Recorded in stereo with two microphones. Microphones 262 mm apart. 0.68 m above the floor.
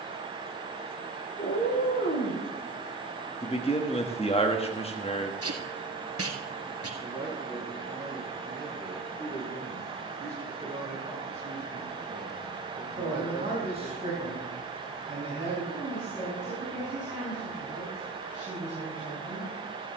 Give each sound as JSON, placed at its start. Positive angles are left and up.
{"t": 1.4, "sound": "a cat meowing", "side_deg": 45, "distance_m": 5.0}
{"t": 3.4, "sound": "a man speaking", "side_deg": 25, "distance_m": 1.2}
{"t": 5.4, "sound": "tape being pulled", "side_deg": -75, "distance_m": 1.8}
{"t": 7.0, "sound": "a man speaking", "side_deg": -10, "distance_m": 7.5}
{"t": 13.0, "sound": "a man speaking", "side_deg": -25, "distance_m": 4.5}
{"t": 15.7, "sound": "a woman speaking", "side_deg": -5, "distance_m": 6.0}